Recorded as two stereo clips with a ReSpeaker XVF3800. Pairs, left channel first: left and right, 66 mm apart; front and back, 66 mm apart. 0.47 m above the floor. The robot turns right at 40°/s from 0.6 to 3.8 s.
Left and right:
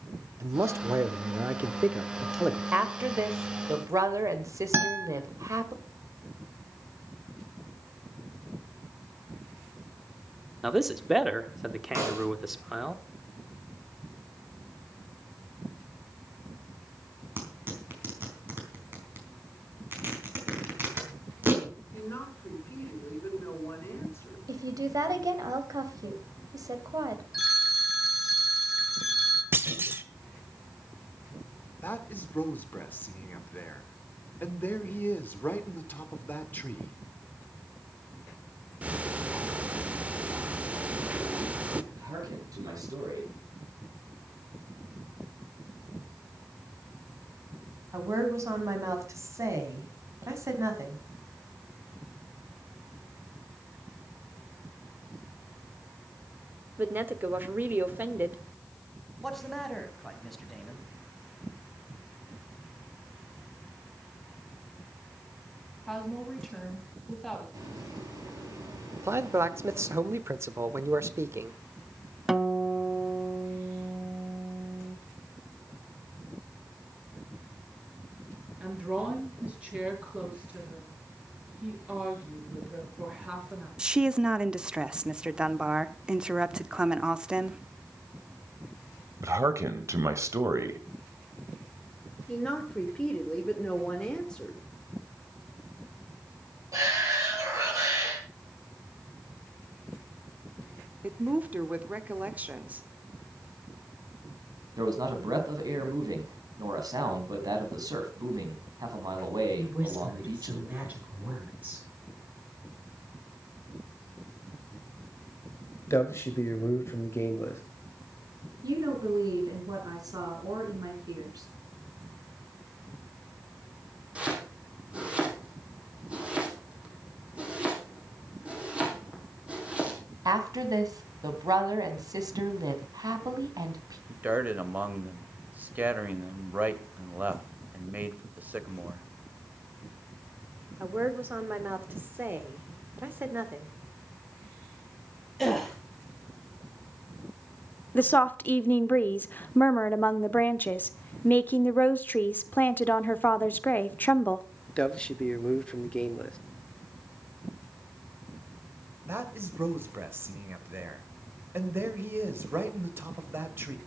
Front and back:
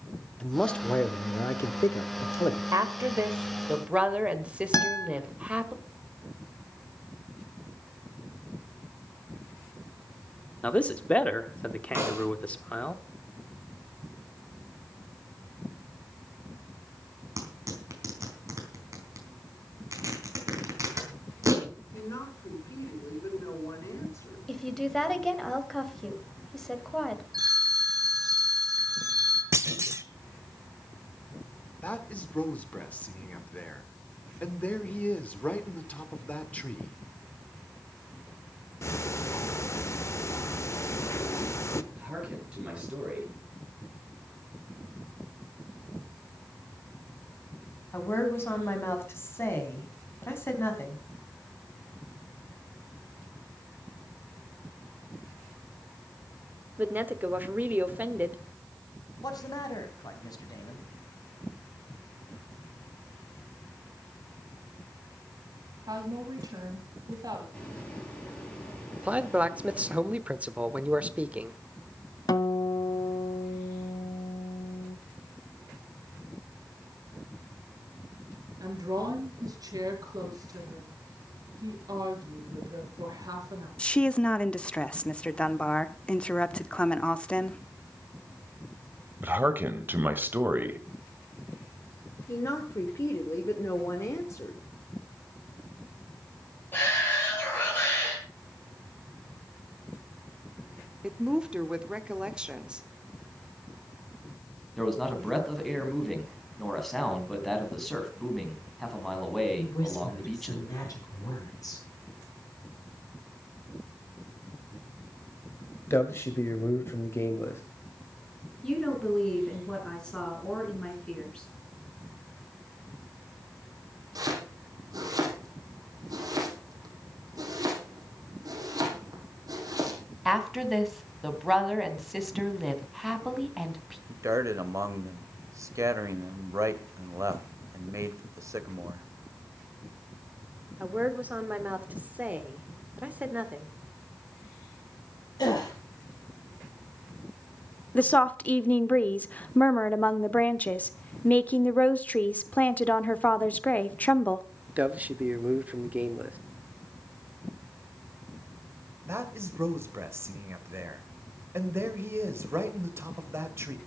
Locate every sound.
0.4 s a man speaking: 75° right, 1.2 m; by 2.6 s 5° left, 1.2 m
2.7 s a woman speaking: 155° right, 1.9 m; by 5.7 s 110° right, 1.9 m
4.7 s a guitar: 35° right, 3 m
10.6 s a man speaking: 10° right, 1.2 m
11.9 s a snare drum: 125° right, 4.5 m
17.4 s tearing paper: 145° right, 4 m
21.9 s a woman speaking: 35° left, 5.5 m
24.5 s a woman speaking: 85° right, 2.5 m
27.3 s a phone ringing: 170° right, 5.5 m
29.5 s a clunk: 140° right, 1.1 m
31.8 s a man speaking: 55° left, 1.6 m
38.8 s ticking: 25° right, 1.0 m
41.9 s a man speaking: 105° right, 9.5 m
47.9 s a woman speaking: 50° right, 4 m
54.5 s a squeak: 20° right, 2 m
56.8 s a woman speaking: 130° right, 1.4 m
59.2 s a man speaking: 5° left, 3 m
65.9 s a woman speaking: straight behind, 4 m
67.5 s a hiss: 70° right, 8.5 m
69.0 s a man speaking: 115° right, 1.1 m
72.3 s a guitar: 5° right, 0.8 m
78.6 s a woman speaking: 160° right, 6.5 m
83.8 s a woman speaking: 40° right, 0.8 m
89.2 s a man speaking: 125° right, 1.9 m
92.3 s a woman speaking: 20° left, 1.8 m
96.7 s a shout: 60° right, 8 m
101.0 s a woman speaking: 120° right, 1.2 m
104.8 s a man speaking: 85° right, 3.5 m
109.6 s a woman speaking: 30° right, 8 m
115.9 s a man speaking: 45° left, 1.8 m
118.6 s a woman speaking: 75° right, 6 m
124.2 s chopping: 160° right, 4.5 m
130.2 s a woman speaking: 90° right, 2.5 m
134.1 s a man speaking: 150° right, 1.6 m
140.8 s a woman speaking: 130° right, 1.7 m
145.4 s a gasp: 5° left, 4 m
147.9 s a woman speaking: 50° left, 0.8 m
154.8 s a man speaking: 145° left, 0.9 m
159.1 s a man speaking: 135° right, 2.5 m